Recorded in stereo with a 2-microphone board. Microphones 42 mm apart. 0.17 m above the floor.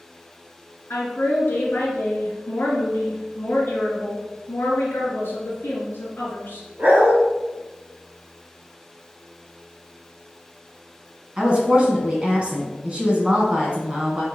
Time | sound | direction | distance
0.9 | a woman speaking | 60° left (ahead or behind) | 1.9 m
6.8 | a dog barking | 40° right (ahead or behind) | 1.2 m
11.4 | a woman speaking | 30° right (ahead or behind) | 1.4 m